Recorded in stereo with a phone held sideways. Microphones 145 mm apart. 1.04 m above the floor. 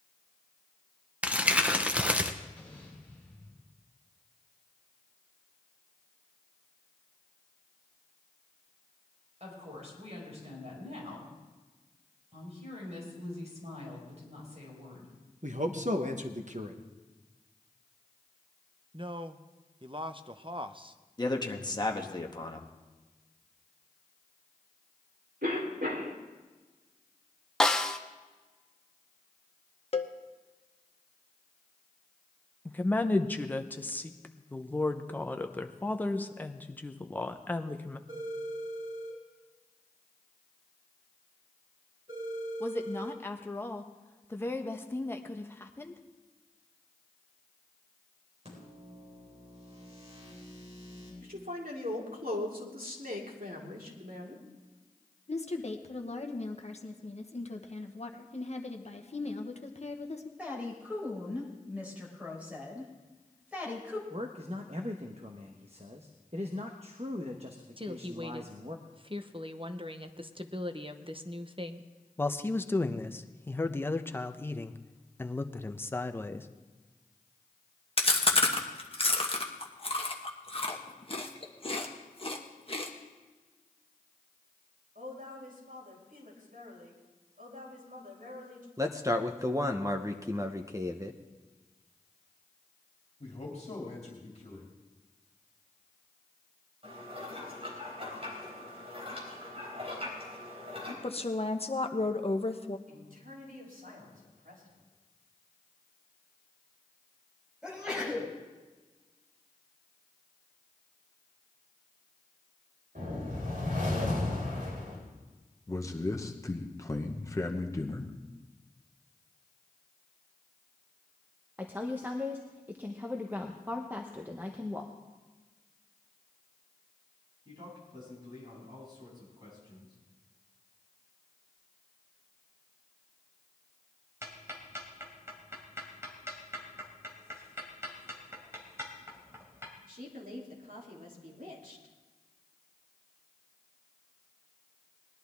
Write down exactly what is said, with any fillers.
Of course, we understand that now. On hearing this, Lizzie smiled but did not say a word. We hope so, answered the curate. No, he lost a hoss. The other turned savagely upon him. And commanded Judah to seek the Lord God of their fathers and to do the law and the commandments. Was it not, after all, the very best thing that could have happened? Did you find any old clothes of the Snake family? She demanded. Mister Bate put a large male Carcius Munus into a pan of water, inhabited by a female which was paired with a fatty coon, Mister Crow said. Fatty coon. Work is not everything to a man, he says. It is not true that justification Till he waited, lies in work. Fearfully wondering at the stability of this new thing. Whilst he was doing this, he heard the other child eating, and looked at him sideways. O thou his father, Felix, verily. O thou his mother, verily. Let's start with the one, Mavriky Mavrikeyevich. We hope so, answered the curate. But Sir Lancelot rode over Thor. Eternity of silence impressed him. Was this the plain family dinner? I tell you, Saunders, it can cover the ground far faster than I can walk. He talked pleasantly on all sorts of questions. She believed the coffee was bewitched.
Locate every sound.
1.2 s crumpling: 10° right (ahead or behind), 0.8 m
2.6 s an explosion: 10° left (ahead or behind), 6.5 m
9.4 s a woman speaking: 50° right (ahead or behind), 4.5 m
15.4 s a man speaking: 60° right (ahead or behind), 1.0 m
18.9 s a man speaking: 35° right (ahead or behind), 0.6 m
21.2 s a man speaking: 30° left (ahead or behind), 1.1 m
25.4 s a cough: 80° right, 2.5 m
27.6 s a snare drum: 5° left (ahead or behind), 0.6 m
29.9 s a cowbell: 45° left (ahead or behind), 0.7 m
32.6 s a woman speaking: 10° left (ahead or behind), 0.7 m
38.1 s a phone ringing: 30° right (ahead or behind), 5.5 m
42.6 s a woman speaking: 15° left (ahead or behind), 1.0 m
48.5 s a microwave: 50° right (ahead or behind), 4.5 m
51.2 s a man speaking: 85° right, 2.5 m
55.3 s a woman speaking: 50° left (ahead or behind), 1.1 m
60.4 s a woman speaking: 10° right (ahead or behind), 4 m
64.1 s a man speaking: 45° right (ahead or behind), 0.9 m
67.8 s a woman speaking: 40° right (ahead or behind), 0.7 m
72.2 s a man speaking: 15° left (ahead or behind), 0.6 m
78.0 s chewing: 40° left (ahead or behind), 1.2 m
85.0 s a woman speaking: 80° right, 5 m
88.8 s a man speaking: 25° right (ahead or behind), 0.6 m
93.2 s a man speaking: 45° left (ahead or behind), 2.5 m
96.8 s dishes clattering: 45° right (ahead or behind), 3.5 m
101.0 s a woman speaking: 45° left (ahead or behind), 1.0 m
102.9 s a man speaking: 80° right, 6.5 m
107.6 s a sneeze: 5° right (ahead or behind), 5 m
113.0 s a whoosh: 85° right, 4.5 m
115.7 s a man speaking: 20° left (ahead or behind), 1.0 m
121.6 s a woman speaking: 15° right (ahead or behind), 0.8 m
127.5 s a man speaking: 30° right (ahead or behind), 7.5 m
134.2 s ticking: 20° right (ahead or behind), 2.5 m
139.9 s a woman speaking: 70° right (ahead or behind), 2.5 m